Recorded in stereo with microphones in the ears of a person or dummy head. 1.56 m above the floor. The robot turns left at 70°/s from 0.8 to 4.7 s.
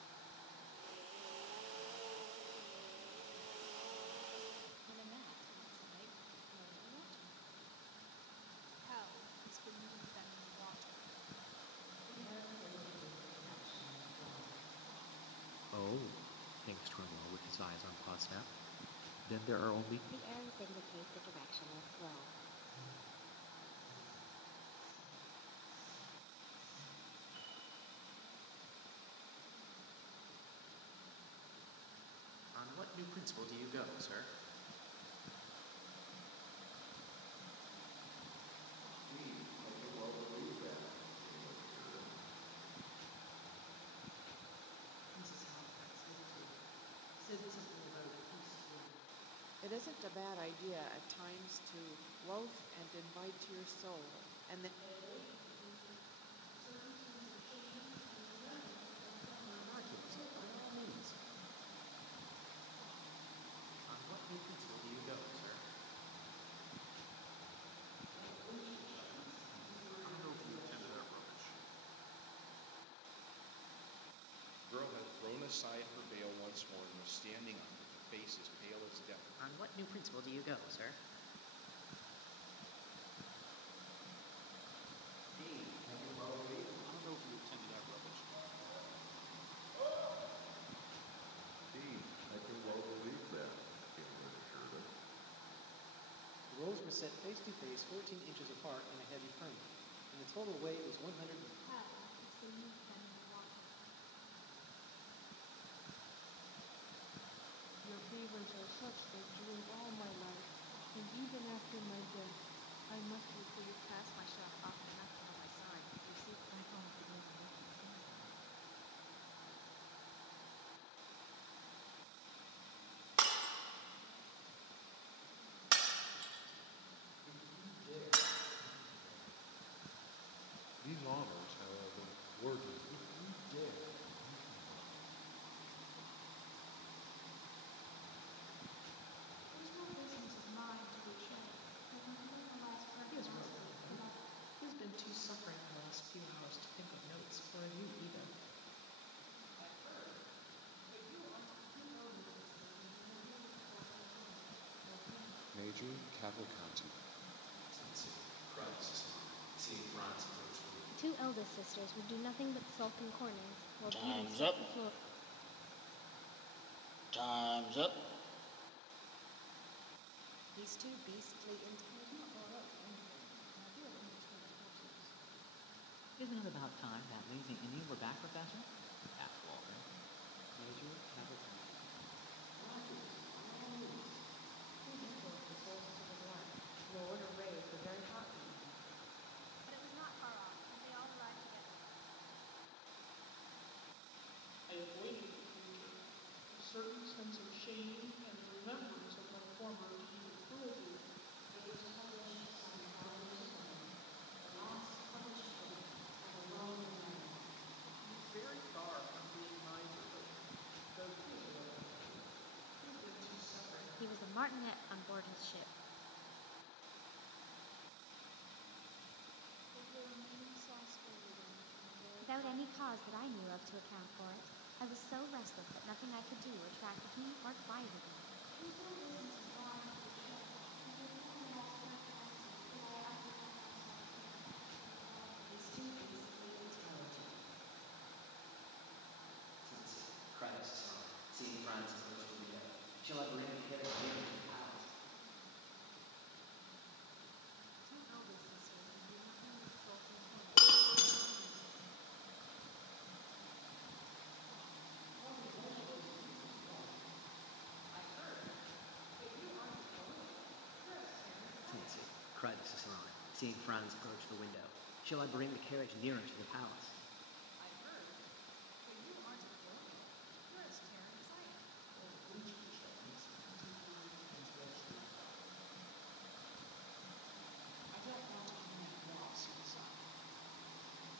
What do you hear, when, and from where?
4.9 s a woman speaking: 40° right (ahead or behind), 0.8 m
8.8 s a woman speaking: 50° right (ahead or behind), 0.6 m
12.1 s a woman speaking: 15° left (ahead or behind), 5 m
15.7 s a man speaking: 75° left (ahead or behind), 0.5 m
20.1 s a woman speaking: 10° left (ahead or behind), 0.7 m
22.6 s a whoosh: 60° right (ahead or behind), 1.7 m
27.3 s a piano: 45° right (ahead or behind), 6.5 m
32.5 s a man speaking: 65° right (ahead or behind), 1.3 m
39.1 s a man speaking: 20° right (ahead or behind), 3 m
45.1 s a woman speaking: 70° left (ahead or behind), 1.7 m
49.6 s a woman speaking: 15° right (ahead or behind), 0.6 m
54.8 s a woman speaking: 15° right (ahead or behind), 7.5 m
59.6 s a man speaking: 70° right (ahead or behind), 1.2 m
63.9 s a man speaking: 35° right (ahead or behind), 1.4 m
68.2 s a man speaking: centre (ahead or behind), 5 m
70.0 s a man speaking: 65° right (ahead or behind), 0.9 m
74.7 s a man speaking: 55° right (ahead or behind), 1.2 m
79.4 s a man speaking: 65° left (ahead or behind), 0.7 m
85.4 s a man speaking: 5° right (ahead or behind), 5 m
86.9 s a man speaking: 40° right (ahead or behind), 0.7 m
88.3 s a shout: 70° right (ahead or behind), 2.5 m
91.7 s a man speaking: 50° right (ahead or behind), 1.3 m
96.5 s a man speaking: 15° right (ahead or behind), 1.4 m
101.6 s a woman speaking: 50° left (ahead or behind), 0.9 m
107.8 s a woman speaking: 20° left (ahead or behind), 0.6 m
113.6 s a woman speaking: 65° left (ahead or behind), 0.6 m
116.5 s a man speaking: 60° right (ahead or behind), 0.9 m
123.2 s breaking glass: 55° right (ahead or behind), 1.1 m
127.2 s a man speaking: centre (ahead or behind), 6 m
130.8 s a man speaking: 40° left (ahead or behind), 0.6 m
132.9 s a man speaking: 80° left, 1.3 m
139.4 s a woman speaking: 85° left, 2 m
143.1 s a woman speaking: 70° left (ahead or behind), 1.4 m
149.6 s a woman speaking: 50° right (ahead or behind), 3.5 m
151.6 s a woman speaking: 45° right (ahead or behind), 2.5 m
155.5 s a man speaking: 25° right (ahead or behind), 0.7 m
157.7 s a man speaking: 25° right (ahead or behind), 7.5 m
160.9 s a woman speaking: 45° left (ahead or behind), 0.5 m
163.9 s a man speaking: centre (ahead or behind), 1.0 m
170.6 s a woman speaking: 75° right (ahead or behind), 0.7 m
171.9 s a woman speaking: 20° right (ahead or behind), 2 m
176.2 s a man speaking: 35° left (ahead or behind), 0.6 m
180.6 s a man speaking: 35° left (ahead or behind), 0.7 m
182.6 s a man speaking: 65° left (ahead or behind), 3.5 m
184.9 s a woman speaking: 15° left (ahead or behind), 1.8 m
189.7 s a woman speaking: 70° right (ahead or behind), 0.9 m
194.7 s a woman speaking: 30° left (ahead or behind), 2.5 m
201.5 s a woman speaking: 10° right (ahead or behind), 7 m
208.0 s a woman speaking: 15° left (ahead or behind), 1.7 m
211.2 s a woman speaking: 50° right (ahead or behind), 3.5 m
214.0 s a woman speaking: 75° left (ahead or behind), 0.7 m
219.7 s a woman speaking: 30° right (ahead or behind), 0.9 m
222.2 s a woman speaking: 80° right, 0.6 m
228.5 s a woman speaking: 35° right (ahead or behind), 4.5 m
235.5 s a woman speaking: 65° right (ahead or behind), 3.5 m
239.7 s a man speaking: 20° right (ahead or behind), 3.5 m
243.8 s a gunshot: 30° right (ahead or behind), 8 m
247.8 s a woman speaking: 70° right (ahead or behind), 1.3 m
250.5 s breaking glass: 50° left (ahead or behind), 1.6 m
255.2 s a man speaking: 25° right (ahead or behind), 6 m
257.9 s a woman speaking: 10° right (ahead or behind), 6.5 m
261.7 s a man speaking: 70° left (ahead or behind), 0.7 m
267.6 s a woman speaking: 80° right, 1.5 m
271.9 s a man speaking: 50° right (ahead or behind), 5.5 m
277.9 s a woman speaking: 65° right (ahead or behind), 2 m